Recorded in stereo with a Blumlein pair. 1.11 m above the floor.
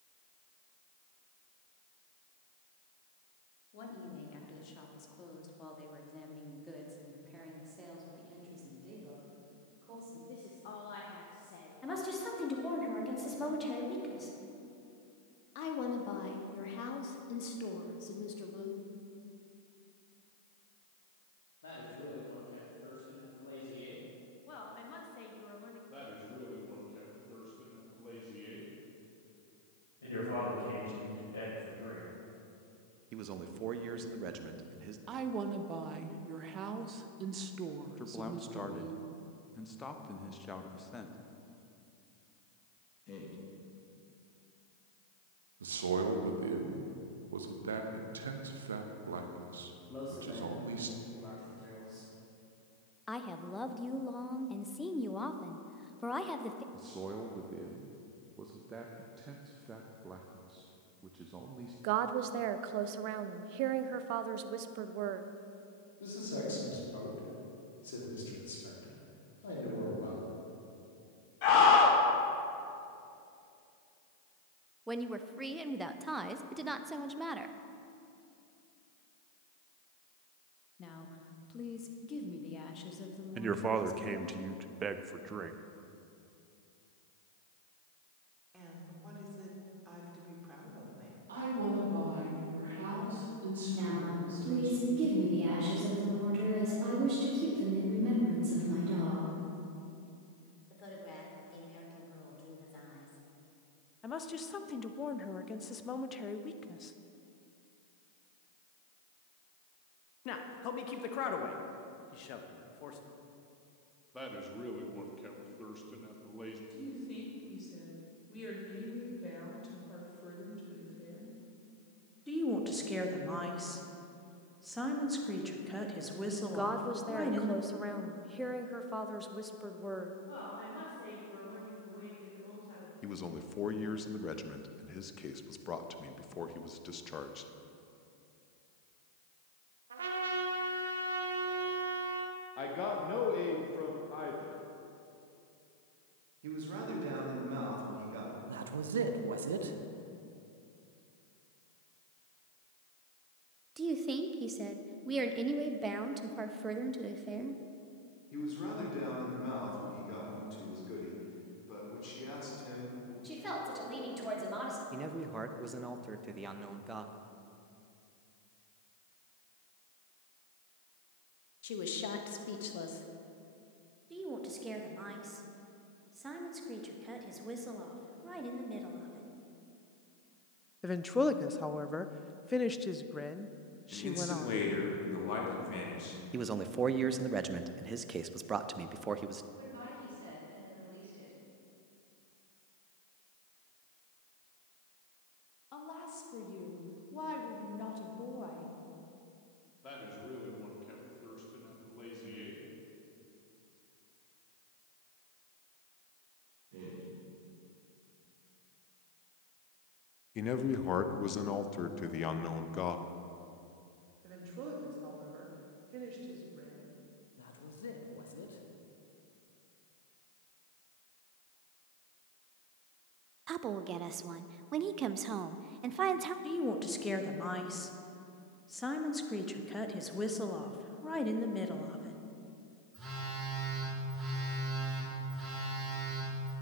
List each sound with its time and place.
3.7 s a woman speaking: 50° left, 2 m; by 10.2 s 40° right, 3 m
10.3 s a woman speaking: 55° left, 1.1 m
11.8 s a woman speaking: 10° left, 2.5 m
15.6 s a woman speaking: 45° left, 1.5 m
21.6 s a man speaking: 70° left, 1.9 m
24.5 s a woman speaking: 40° left, 2 m
25.9 s a man speaking: 20° left, 2 m
30.0 s a man speaking: 65° left, 4.5 m
33.1 s a man speaking: 40° right, 0.8 m
35.1 s a woman speaking: 30° right, 0.9 m
38.0 s a man speaking: 15° left, 1.1 m
43.1 s a man speaking: 30° left, 1.8 m
45.6 s a man speaking: 65° right, 0.9 m
49.9 s a man speaking: 10° left, 2.5 m
53.1 s a woman speaking: 5° left, 0.8 m
56.7 s a man speaking: 20° right, 0.8 m
61.8 s a woman speaking: 45° right, 0.6 m
66.0 s a man speaking: 65° left, 3 m
71.4 s a scream: 45° left, 1.0 m
74.9 s a woman speaking: 10° right, 0.7 m
80.8 s a woman speaking: 30° left, 1.3 m
83.3 s a man speaking: 25° right, 0.7 m
88.5 s a woman speaking: 10° right, 3.5 m
91.3 s a woman speaking: 65° right, 3.5 m
93.7 s a woman speaking: 35° right, 2.5 m
100.7 s a woman speaking: 30° left, 3.5 m
104.0 s a woman speaking: 20° left, 0.7 m
110.2 s a man speaking: 40° left, 1.1 m
114.1 s a man speaking: straight ahead, 1.7 m
116.7 s a woman speaking: 20° left, 4.5 m
122.3 s a woman speaking: straight ahead, 1.5 m
126.5 s a woman speaking: 5° right, 0.9 m
130.3 s a woman speaking: 50° left, 3.5 m
133.0 s a man speaking: 25° left, 0.9 m
139.9 s a trumpet: 70° right, 0.9 m
142.6 s a man speaking: 40° left, 1.1 m
146.4 s a man speaking: 55° right, 2 m
148.5 s a man speaking: 65° right, 0.7 m
153.8 s a woman speaking: 20° right, 0.8 m
158.3 s a man speaking: 40° left, 3 m
163.2 s a woman speaking: 5° right, 3 m
164.9 s a man speaking: 15° right, 0.8 m
171.6 s a woman speaking: 55° left, 1.1 m
174.1 s a woman speaking: 10° right, 1.5 m
180.8 s a woman speaking: 10° left, 0.5 m
183.9 s a man speaking: 45° left, 1.5 m
186.3 s a man speaking: 20° right, 0.6 m
189.6 s a woman speaking: 70° right, 3.5 m
195.7 s a woman speaking: 35° left, 1.8 m
199.8 s a man speaking: 25° left, 3 m
206.7 s a man speaking: 55° right, 2 m
210.3 s a man speaking: 30° left, 0.7 m
214.2 s a woman speaking: 40° right, 2.5 m
217.4 s a man speaking: 65° left, 1.2 m
223.5 s a woman speaking: 30° right, 0.5 m
226.4 s a woman speaking: 5° left, 1.1 m
232.9 s a phone buzzing: 15° right, 4.5 m